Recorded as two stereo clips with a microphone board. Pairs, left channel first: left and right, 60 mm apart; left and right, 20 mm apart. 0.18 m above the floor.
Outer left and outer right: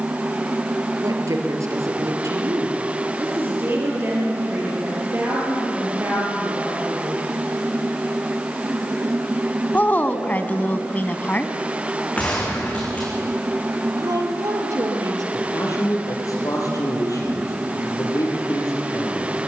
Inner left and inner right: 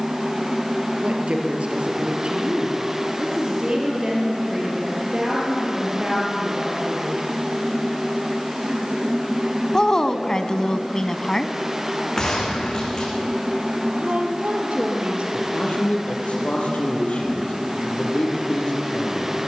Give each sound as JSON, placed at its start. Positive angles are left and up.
{"t": 1.0, "sound": "a woman speaking", "side_deg": -60, "distance_m": 4.0}
{"t": 3.2, "sound": "a woman speaking", "side_deg": -35, "distance_m": 4.5}
{"t": 9.7, "sound": "a woman speaking", "side_deg": 30, "distance_m": 1.1}
{"t": 12.2, "sound": "a gunshot", "side_deg": 25, "distance_m": 4.5}
{"t": 14.0, "sound": "a woman speaking", "side_deg": -65, "distance_m": 4.0}
{"t": 15.3, "sound": "a man speaking", "side_deg": 70, "distance_m": 6.5}